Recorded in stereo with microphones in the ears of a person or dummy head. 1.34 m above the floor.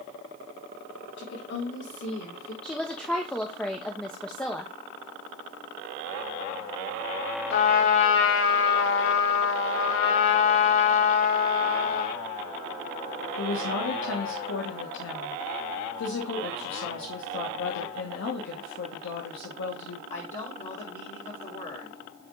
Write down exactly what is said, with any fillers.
She could only see in fiction. She was a trifle afraid of Miss Priscilla. There was not a tennis court in the town. Physical exercise was thought rather inelegant for the daughters of well-to-do. I don't know the meaning of the word.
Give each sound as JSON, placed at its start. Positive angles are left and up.
{"t": 1.2, "sound": "a woman speaking", "side_deg": 75, "distance_m": 3.5}
{"t": 2.6, "sound": "a woman speaking", "side_deg": 10, "distance_m": 0.6}
{"t": 7.5, "sound": "a trumpet", "side_deg": 70, "distance_m": 1.6}
{"t": 13.4, "sound": "a woman speaking", "side_deg": 75, "distance_m": 1.1}
{"t": 20.1, "sound": "a woman speaking", "side_deg": 40, "distance_m": 3.0}